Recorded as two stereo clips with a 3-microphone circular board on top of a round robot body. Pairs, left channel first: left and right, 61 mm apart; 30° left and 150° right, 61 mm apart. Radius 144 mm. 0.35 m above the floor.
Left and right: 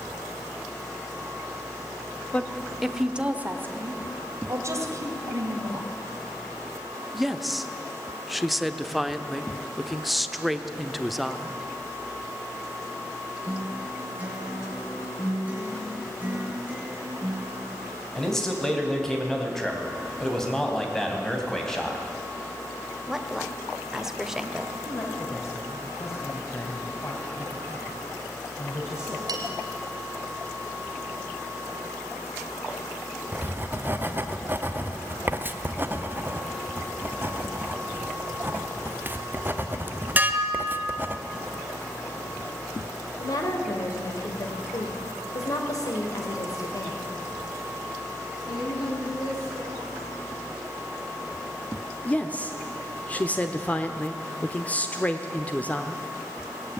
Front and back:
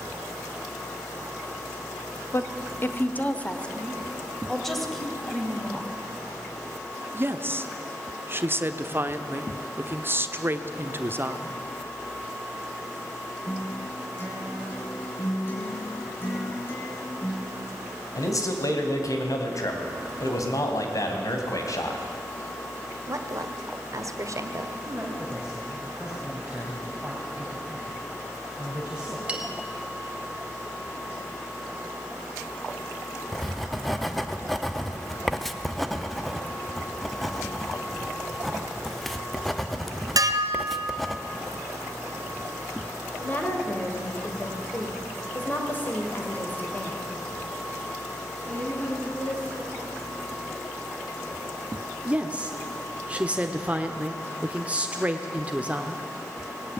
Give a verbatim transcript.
But if he does ask me, I'll just keep putting him off. Yes, she said defiantly, looking straight into his eye. An instant later there came another tremor, but it was not like that of an earthquake shock. What like? Asked Grushenka. Yes, she said defiantly, looking straight into his eye.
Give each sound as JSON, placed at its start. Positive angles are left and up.
{"t": 2.3, "sound": "a woman speaking", "azimuth_deg": 30, "distance_m": 1.2}
{"t": 7.1, "sound": "a woman speaking", "azimuth_deg": 180, "distance_m": 1.3}
{"t": 13.5, "sound": "a guitar", "azimuth_deg": -25, "distance_m": 4.0}
{"t": 18.1, "sound": "a man speaking", "azimuth_deg": 10, "distance_m": 3.0}
{"t": 23.1, "sound": "a woman speaking", "azimuth_deg": -175, "distance_m": 1.7}
{"t": 24.9, "sound": "a man speaking", "azimuth_deg": 140, "distance_m": 3.5}
{"t": 29.3, "sound": "a bell", "azimuth_deg": -75, "distance_m": 1.6}
{"t": 33.3, "sound": "writing", "azimuth_deg": -55, "distance_m": 1.3}
{"t": 40.2, "sound": "dishes clattering", "azimuth_deg": -150, "distance_m": 1.4}
{"t": 43.2, "sound": "a woman speaking", "azimuth_deg": 90, "distance_m": 2.5}
{"t": 48.5, "sound": "a woman speaking", "azimuth_deg": 95, "distance_m": 8.5}
{"t": 52.0, "sound": "a woman speaking", "azimuth_deg": 150, "distance_m": 1.3}